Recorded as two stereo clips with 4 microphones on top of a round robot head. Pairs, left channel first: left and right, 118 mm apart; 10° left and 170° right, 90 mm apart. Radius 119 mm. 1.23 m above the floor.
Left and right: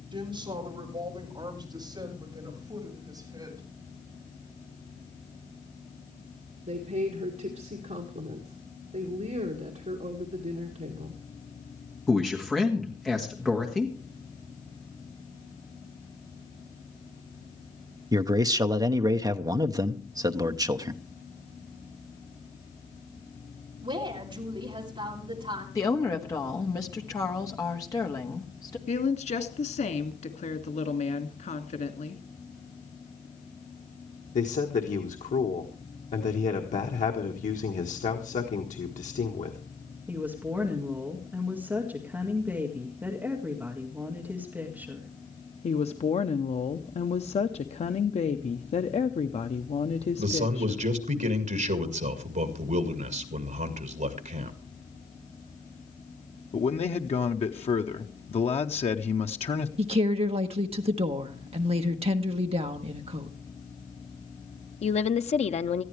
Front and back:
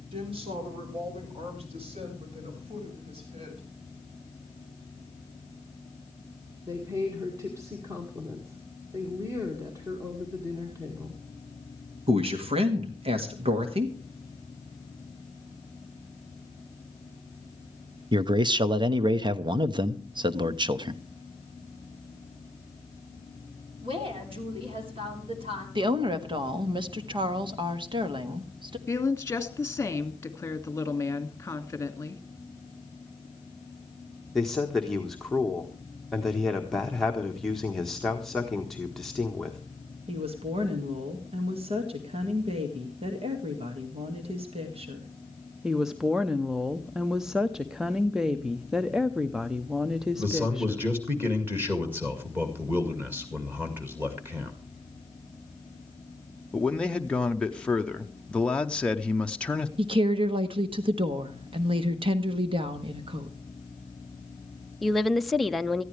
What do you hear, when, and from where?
0.1 s a woman speaking: 145° right, 4 m; by 3.6 s 155° right, 7.5 m
6.7 s a woman speaking: 115° right, 2 m
12.1 s a man speaking: 175° left, 1.8 m
18.1 s a man speaking: 145° right, 0.9 m
23.8 s a woman speaking: 145° right, 3 m
25.8 s a woman speaking: 155° left, 1.7 m
28.9 s a woman speaking: 70° left, 2.5 m
34.4 s a man speaking: 95° left, 1.6 m
40.1 s a woman speaking: 170° right, 2 m
45.6 s a woman speaking: 105° left, 0.9 m
50.2 s a man speaking: 100° right, 2 m
56.5 s a man speaking: 85° left, 0.9 m
59.8 s a woman speaking: 135° right, 1.1 m
64.8 s a woman speaking: 100° left, 0.8 m